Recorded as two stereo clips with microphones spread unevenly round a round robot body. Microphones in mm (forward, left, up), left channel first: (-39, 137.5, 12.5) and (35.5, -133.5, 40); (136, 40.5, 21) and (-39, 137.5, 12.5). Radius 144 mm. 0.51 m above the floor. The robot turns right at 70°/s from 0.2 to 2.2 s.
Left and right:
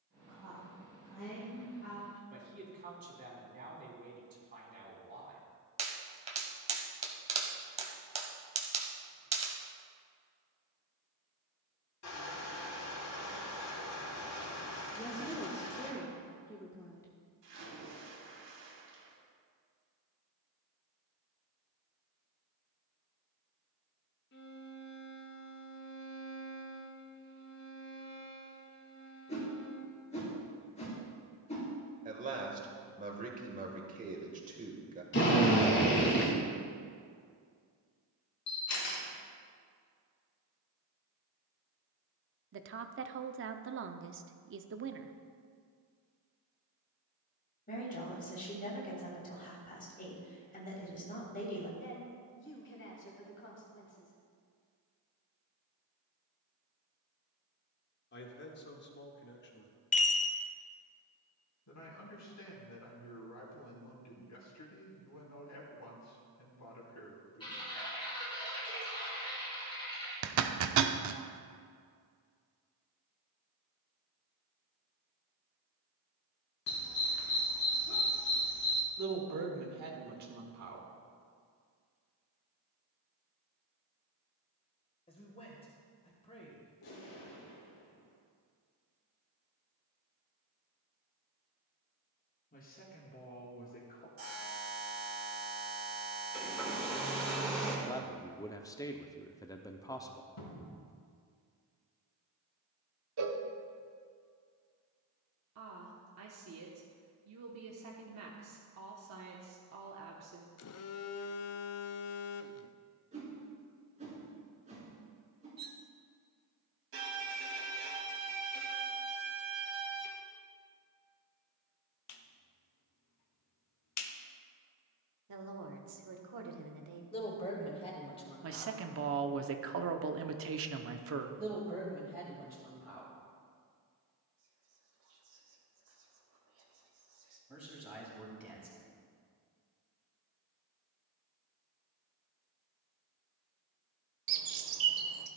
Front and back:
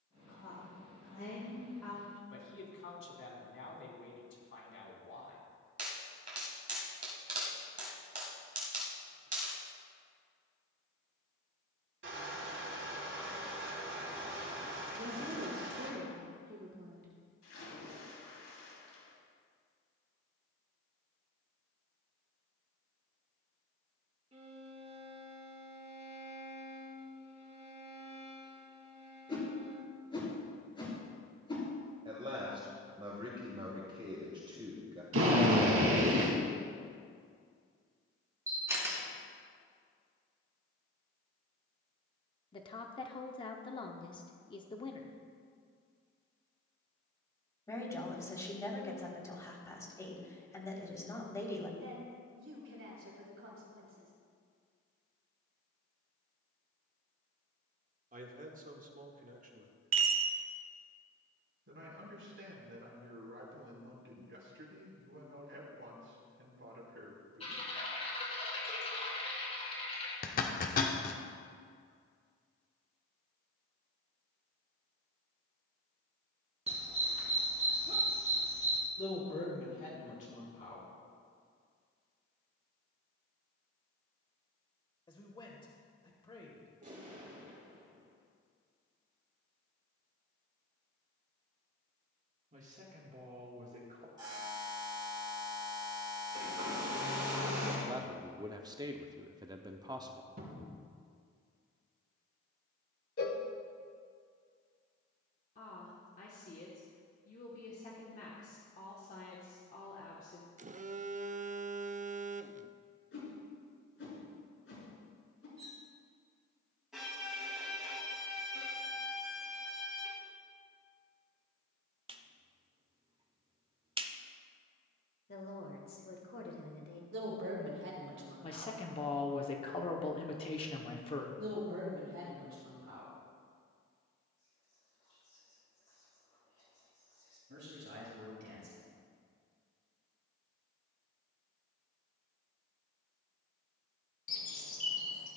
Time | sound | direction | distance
0.2 | a woman speaking | 60° right | 4.5 m
2.3 | a man speaking | 15° right | 3.5 m
5.8 | a pop | 145° right | 1.1 m
12.0 | crushing | 135° left | 3.5 m
14.9 | a woman speaking | straight behind | 1.4 m
17.4 | a splash | 40° right | 3 m
24.3 | a violin | 110° left | 1.5 m
29.3 | a whoosh | 35° left | 5 m
32.0 | a man speaking | 140° right | 1.8 m
35.1 | a drill | 155° left | 2.5 m
38.5 | a camera shutter | 75° left | 4.5 m
42.5 | a woman speaking | 85° right | 0.7 m
47.7 | a woman speaking | 45° left | 3.5 m
51.8 | a woman speaking | 150° left | 3 m
58.1 | a man speaking | 130° left | 1.6 m
59.9 | a chime | 170° left | 0.6 m
61.7 | a man speaking | 130° left | 3 m
67.4 | typing on a keyboard | 30° left | 4 m
70.2 | a zipper | 70° right | 0.8 m
76.7 | a dog barking | 90° left | 2.5 m
79.0 | a woman speaking | 85° right | 1.8 m
85.1 | a man speaking | 40° left | 1.7 m
86.8 | an explosion | 100° left | 4 m
92.5 | a man speaking | 135° left | 1.5 m
94.2 | a buzzer | 135° right | 3 m
96.3 | a hair dryer | 165° right | 4 m
97.9 | a man speaking | 145° left | 0.7 m
100.4 | a cupboard door | 110° left | 4 m
103.2 | a cowbell | 65° right | 1.0 m
105.5 | a woman speaking | 75° right | 1.2 m
110.6 | a phone buzzing | 105° left | 0.5 m
113.1 | a whoosh | 10° right | 4.5 m
115.6 | cutlery clinking | 135° right | 1.1 m
116.9 | a violin | 120° right | 2.5 m
122.1 | a clap | 90° left | 1.0 m
125.3 | a woman speaking | 75° right | 1.6 m
127.1 | a woman speaking | 175° left | 2.5 m
128.4 | a man speaking | 85° right | 0.9 m
131.4 | a woman speaking | 155° right | 2.5 m
134.4 | whispering | 95° right | 2.5 m
137.5 | a man speaking | 160° right | 3.5 m
144.3 | a bird | 95° right | 0.9 m